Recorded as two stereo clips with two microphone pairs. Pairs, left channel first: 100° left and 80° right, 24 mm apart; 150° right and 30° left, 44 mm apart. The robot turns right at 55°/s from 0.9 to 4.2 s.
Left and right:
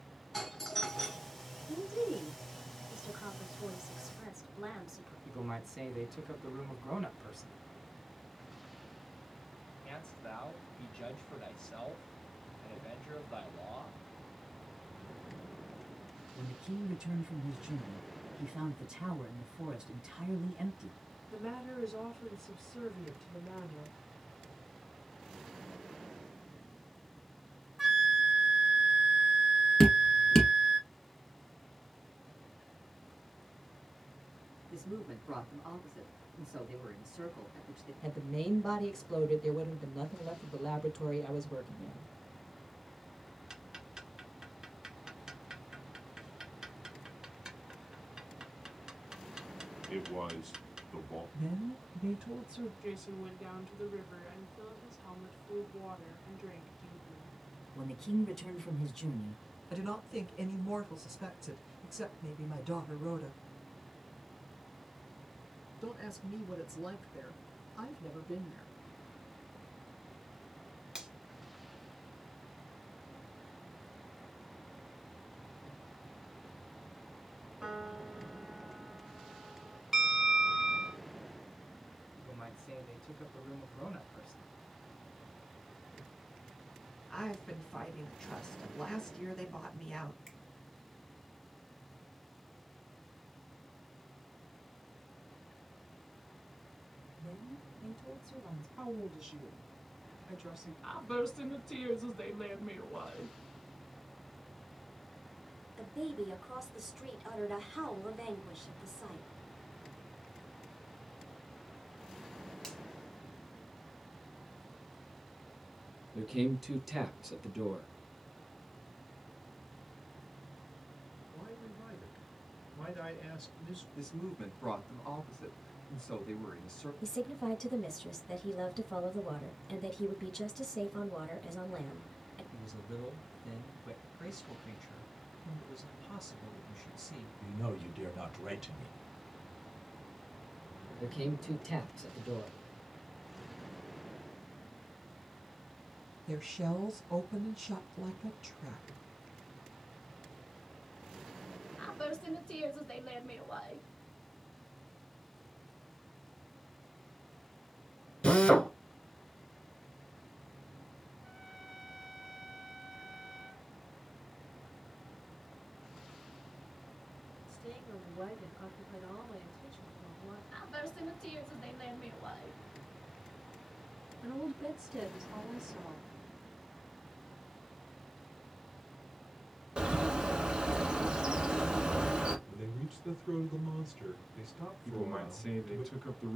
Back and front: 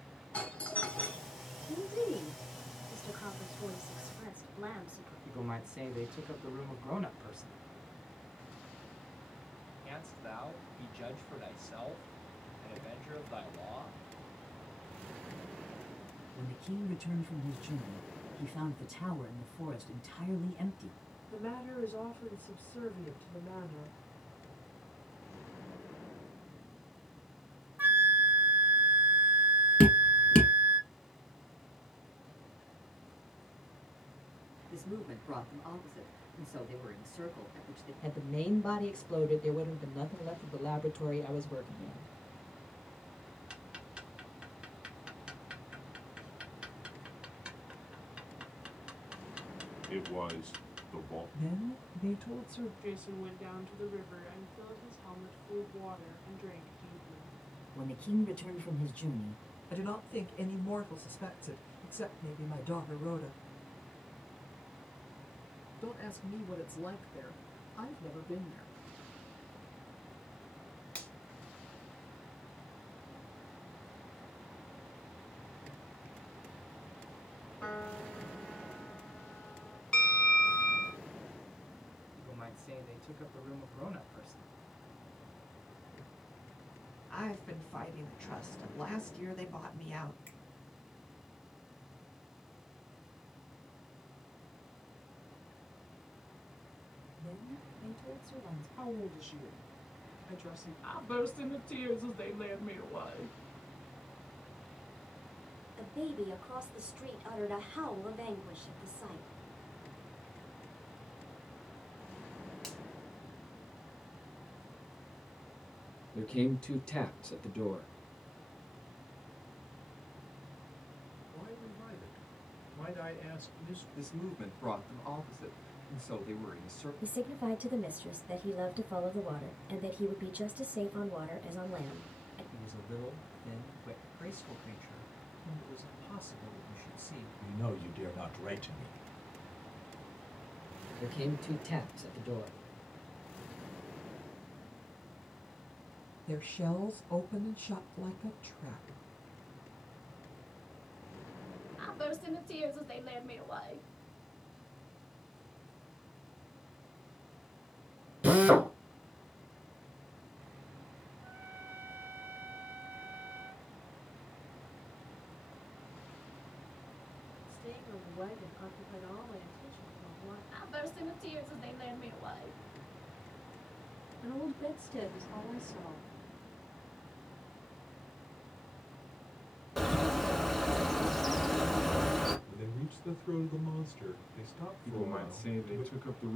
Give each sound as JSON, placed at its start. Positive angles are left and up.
{"t": 0.3, "sound": "a doorbell", "azimuth_deg": 175, "distance_m": 1.8}
{"t": 1.7, "sound": "a woman speaking", "azimuth_deg": -150, "distance_m": 1.4}
{"t": 5.2, "sound": "a man speaking", "azimuth_deg": -5, "distance_m": 1.0}
{"t": 9.8, "sound": "a man speaking", "azimuth_deg": 135, "distance_m": 1.4}
{"t": 16.3, "sound": "a man speaking", "azimuth_deg": -50, "distance_m": 1.3}
{"t": 21.3, "sound": "a woman speaking", "azimuth_deg": -175, "distance_m": 1.7}
{"t": 27.8, "sound": "a flute", "azimuth_deg": -10, "distance_m": 0.6}
{"t": 29.8, "sound": "dripping", "azimuth_deg": 155, "distance_m": 1.3}
{"t": 34.7, "sound": "a woman speaking", "azimuth_deg": -60, "distance_m": 1.5}
{"t": 38.0, "sound": "a woman speaking", "azimuth_deg": 165, "distance_m": 1.2}
{"t": 43.5, "sound": "ticking", "azimuth_deg": -30, "distance_m": 0.8}
{"t": 49.9, "sound": "a man speaking", "azimuth_deg": -125, "distance_m": 1.0}
{"t": 51.3, "sound": "a woman speaking", "azimuth_deg": -85, "distance_m": 2.0}
{"t": 52.8, "sound": "a woman speaking", "azimuth_deg": -15, "distance_m": 1.3}
{"t": 57.8, "sound": "a man speaking", "azimuth_deg": 175, "distance_m": 1.2}
{"t": 59.7, "sound": "a woman speaking", "azimuth_deg": -155, "distance_m": 1.4}
{"t": 65.8, "sound": "a woman speaking", "azimuth_deg": -175, "distance_m": 2.5}
{"t": 71.0, "sound": "a finger snap", "azimuth_deg": -110, "distance_m": 1.3}
{"t": 77.6, "sound": "a piano", "azimuth_deg": -85, "distance_m": 1.3}
{"t": 79.9, "sound": "a bell", "azimuth_deg": -110, "distance_m": 1.1}
{"t": 82.2, "sound": "a man speaking", "azimuth_deg": 115, "distance_m": 2.0}
{"t": 87.1, "sound": "a woman speaking", "azimuth_deg": 165, "distance_m": 1.1}
{"t": 90.3, "sound": "a finger snap", "azimuth_deg": 175, "distance_m": 2.0}
{"t": 97.2, "sound": "a woman speaking", "azimuth_deg": 140, "distance_m": 1.4}
{"t": 98.8, "sound": "a woman speaking", "azimuth_deg": -40, "distance_m": 1.8}
{"t": 100.8, "sound": "a woman speaking", "azimuth_deg": 170, "distance_m": 1.6}
{"t": 105.8, "sound": "a woman speaking", "azimuth_deg": -10, "distance_m": 1.4}
{"t": 112.6, "sound": "a finger snap", "azimuth_deg": 140, "distance_m": 1.2}
{"t": 116.2, "sound": "a man speaking", "azimuth_deg": -145, "distance_m": 1.0}
{"t": 121.3, "sound": "a man speaking", "azimuth_deg": 175, "distance_m": 2.5}
{"t": 124.0, "sound": "a woman speaking", "azimuth_deg": 150, "distance_m": 1.5}
{"t": 127.0, "sound": "a woman speaking", "azimuth_deg": 35, "distance_m": 1.2}
{"t": 132.5, "sound": "a man speaking", "azimuth_deg": 180, "distance_m": 2.5}
{"t": 137.4, "sound": "a man speaking", "azimuth_deg": -150, "distance_m": 1.3}
{"t": 141.0, "sound": "a man speaking", "azimuth_deg": 155, "distance_m": 1.6}
{"t": 146.3, "sound": "a woman speaking", "azimuth_deg": -155, "distance_m": 1.7}
{"t": 151.8, "sound": "a woman speaking", "azimuth_deg": 135, "distance_m": 1.7}
{"t": 158.2, "sound": "a drill", "azimuth_deg": 85, "distance_m": 1.0}
{"t": 161.2, "sound": "a trumpet", "azimuth_deg": 5, "distance_m": 0.9}
{"t": 167.5, "sound": "a woman speaking", "azimuth_deg": 175, "distance_m": 2.5}
{"t": 170.5, "sound": "a woman speaking", "azimuth_deg": 140, "distance_m": 2.0}
{"t": 174.2, "sound": "a woman speaking", "azimuth_deg": -120, "distance_m": 1.7}
{"t": 179.8, "sound": "a bird", "azimuth_deg": -60, "distance_m": 0.9}
{"t": 182.5, "sound": "a man speaking", "azimuth_deg": -165, "distance_m": 1.9}
{"t": 184.8, "sound": "a man speaking", "azimuth_deg": 175, "distance_m": 1.5}